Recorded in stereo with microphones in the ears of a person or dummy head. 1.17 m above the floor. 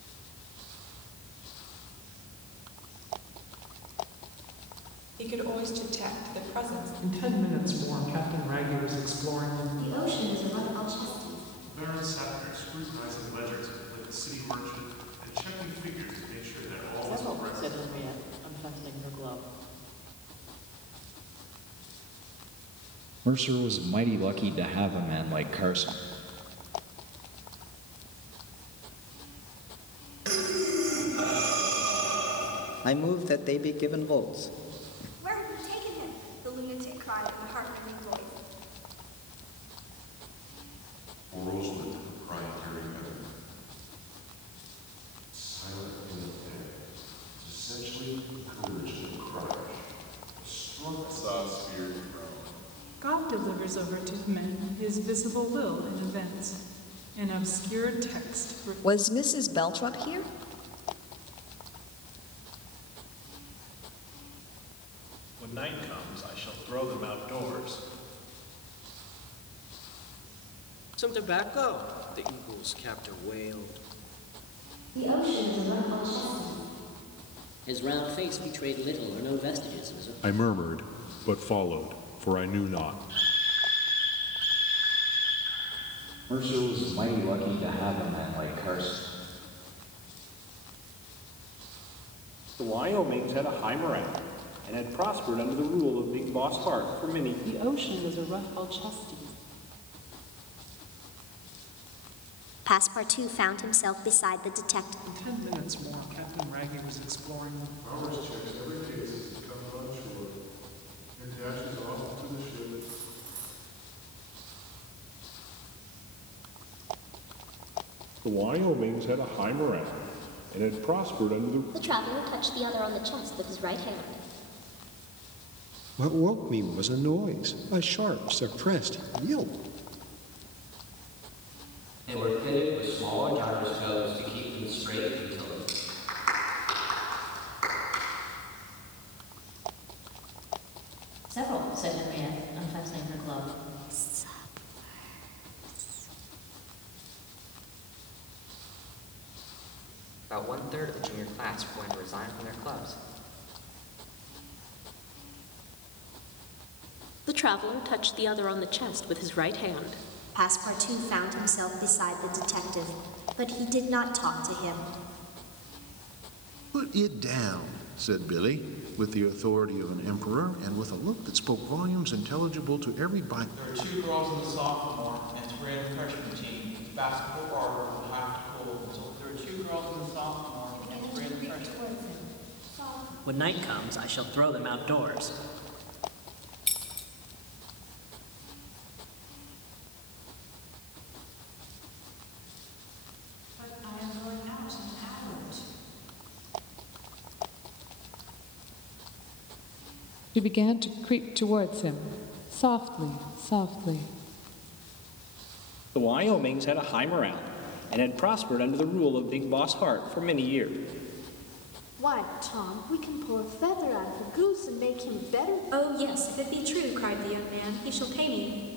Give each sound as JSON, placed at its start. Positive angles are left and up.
{"t": 5.2, "sound": "a woman speaking", "side_deg": -35, "distance_m": 4.0}
{"t": 7.0, "sound": "a woman speaking", "side_deg": -10, "distance_m": 4.0}
{"t": 9.8, "sound": "a woman speaking", "side_deg": -80, "distance_m": 10.0}
{"t": 11.7, "sound": "a man speaking", "side_deg": -75, "distance_m": 7.5}
{"t": 17.0, "sound": "a woman speaking", "side_deg": -40, "distance_m": 3.5}
{"t": 23.2, "sound": "a man speaking", "side_deg": -35, "distance_m": 0.8}
{"t": 30.2, "sound": "breathing", "side_deg": -60, "distance_m": 3.5}
{"t": 32.8, "sound": "a man speaking", "side_deg": 45, "distance_m": 1.1}
{"t": 35.2, "sound": "a woman speaking", "side_deg": -80, "distance_m": 3.0}
{"t": 41.3, "sound": "a man speaking", "side_deg": 20, "distance_m": 7.5}
{"t": 45.3, "sound": "a man speaking", "side_deg": -45, "distance_m": 7.0}
{"t": 51.0, "sound": "a man speaking", "side_deg": -50, "distance_m": 4.5}
{"t": 53.0, "sound": "a woman speaking", "side_deg": -60, "distance_m": 2.5}
{"t": 58.8, "sound": "a woman speaking", "side_deg": 25, "distance_m": 1.0}
{"t": 65.4, "sound": "a man speaking", "side_deg": 5, "distance_m": 5.5}
{"t": 71.0, "sound": "a man speaking", "side_deg": 55, "distance_m": 1.1}
{"t": 75.0, "sound": "a woman speaking", "side_deg": -60, "distance_m": 4.5}
{"t": 77.7, "sound": "a man speaking", "side_deg": 45, "distance_m": 3.5}
{"t": 80.2, "sound": "a man speaking", "side_deg": 25, "distance_m": 0.6}
{"t": 83.1, "sound": "a scream", "side_deg": -65, "distance_m": 9.0}
{"t": 86.3, "sound": "a man speaking", "side_deg": -30, "distance_m": 2.0}
{"t": 92.6, "sound": "a man speaking", "side_deg": -15, "distance_m": 1.3}
{"t": 97.5, "sound": "a woman speaking", "side_deg": -35, "distance_m": 1.9}
{"t": 102.7, "sound": "a woman speaking", "side_deg": 60, "distance_m": 0.8}
{"t": 105.0, "sound": "a woman speaking", "side_deg": -50, "distance_m": 2.5}
{"t": 107.8, "sound": "a man speaking", "side_deg": -55, "distance_m": 8.5}
{"t": 112.8, "sound": "cutlery clinking", "side_deg": -55, "distance_m": 5.0}
{"t": 118.2, "sound": "a man speaking", "side_deg": -35, "distance_m": 1.0}
{"t": 121.7, "sound": "a woman speaking", "side_deg": -20, "distance_m": 3.0}
{"t": 126.0, "sound": "a man speaking", "side_deg": -35, "distance_m": 0.8}
{"t": 132.1, "sound": "a man speaking", "side_deg": -30, "distance_m": 8.0}
{"t": 135.7, "sound": "a clap", "side_deg": -75, "distance_m": 8.0}
{"t": 141.3, "sound": "a woman speaking", "side_deg": 0, "distance_m": 9.0}
{"t": 143.9, "sound": "whispering", "side_deg": -65, "distance_m": 0.6}
{"t": 150.3, "sound": "a man speaking", "side_deg": 0, "distance_m": 3.5}
{"t": 157.3, "sound": "a woman speaking", "side_deg": 55, "distance_m": 1.0}
{"t": 160.3, "sound": "a woman speaking", "side_deg": -80, "distance_m": 2.5}
{"t": 166.7, "sound": "a man speaking", "side_deg": -80, "distance_m": 0.8}
{"t": 173.6, "sound": "a woman speaking", "side_deg": -25, "distance_m": 5.0}
{"t": 179.2, "sound": "a woman speaking", "side_deg": -45, "distance_m": 4.5}
{"t": 180.7, "sound": "a woman speaking", "side_deg": -40, "distance_m": 6.0}
{"t": 183.3, "sound": "a man speaking", "side_deg": -75, "distance_m": 1.6}
{"t": 186.7, "sound": "keys jangling", "side_deg": 0, "distance_m": 0.7}
{"t": 193.6, "sound": "a woman speaking", "side_deg": -35, "distance_m": 9.5}
{"t": 200.3, "sound": "a woman speaking", "side_deg": 25, "distance_m": 0.6}
{"t": 205.9, "sound": "a man speaking", "side_deg": 40, "distance_m": 1.0}
{"t": 212.0, "sound": "a woman speaking", "side_deg": 80, "distance_m": 0.9}
{"t": 215.7, "sound": "a woman speaking", "side_deg": -70, "distance_m": 2.5}